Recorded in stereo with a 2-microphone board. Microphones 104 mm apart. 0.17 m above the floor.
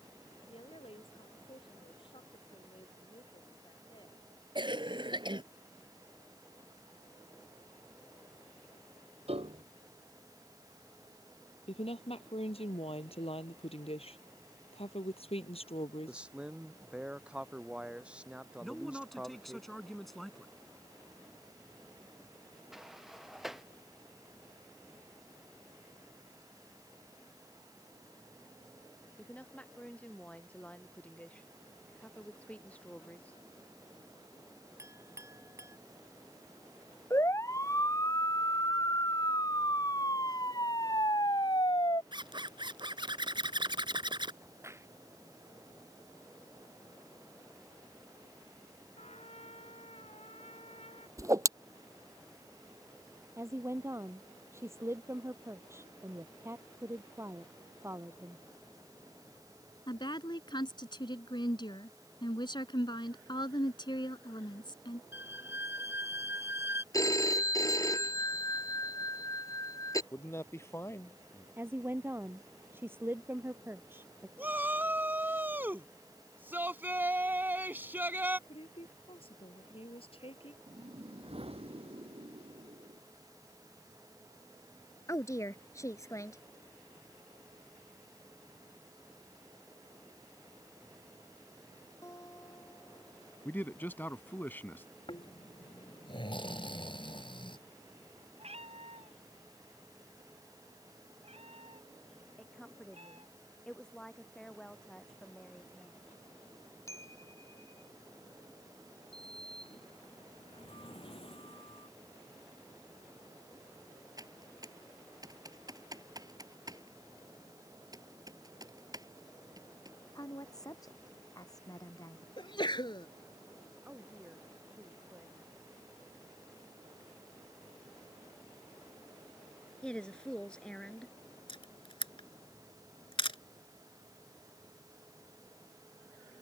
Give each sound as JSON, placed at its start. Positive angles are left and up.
{"t": 0.5, "sound": "a woman speaking", "side_deg": 65}
{"t": 4.5, "sound": "a cough", "side_deg": -50}
{"t": 9.3, "sound": "a piano", "side_deg": -75}
{"t": 11.7, "sound": "a woman speaking", "side_deg": 70}
{"t": 16.1, "sound": "a man speaking", "side_deg": -10}
{"t": 18.6, "sound": "a man speaking", "side_deg": 0}
{"t": 22.7, "sound": "a sliding door", "side_deg": -5}
{"t": 29.2, "sound": "a woman speaking", "side_deg": 15}
{"t": 34.8, "sound": "a clink", "side_deg": -25}
{"t": 37.1, "sound": "a siren", "side_deg": 30}
{"t": 42.1, "sound": "a zipper", "side_deg": -50}
{"t": 44.4, "sound": "a crack", "side_deg": -25}
{"t": 49.0, "sound": "a trumpet", "side_deg": 90}
{"t": 51.2, "sound": "a whoosh", "side_deg": -30}
{"t": 53.4, "sound": "a woman speaking", "side_deg": -25}
{"t": 59.9, "sound": "a woman speaking", "side_deg": 50}
{"t": 65.1, "sound": "a violin", "side_deg": -20}
{"t": 66.9, "sound": "a phone ringing", "side_deg": 35}
{"t": 70.1, "sound": "a man speaking", "side_deg": 25}
{"t": 71.6, "sound": "a woman speaking", "side_deg": -20}
{"t": 74.4, "sound": "a shout", "side_deg": -20}
{"t": 78.5, "sound": "a woman speaking", "side_deg": 65}
{"t": 80.7, "sound": "a whoosh", "side_deg": -70}
{"t": 85.1, "sound": "a woman speaking", "side_deg": 30}
{"t": 92.0, "sound": "a guitar", "side_deg": 30}
{"t": 93.5, "sound": "a man speaking", "side_deg": 20}
{"t": 95.1, "sound": "snoring", "side_deg": 55}
{"t": 98.4, "sound": "a cat meowing", "side_deg": -75}
{"t": 102.4, "sound": "a woman speaking", "side_deg": 5}
{"t": 106.9, "sound": "a chime", "side_deg": 25}
{"t": 109.1, "sound": "a sliding door", "side_deg": 60}
{"t": 114.2, "sound": "typing on a keyboard", "side_deg": -35}
{"t": 120.2, "sound": "a woman speaking", "side_deg": 35}
{"t": 122.4, "sound": "a sneeze", "side_deg": 50}
{"t": 123.8, "sound": "a woman speaking", "side_deg": -15}
{"t": 129.8, "sound": "a woman speaking", "side_deg": 10}
{"t": 131.5, "sound": "a camera shutter", "side_deg": 60}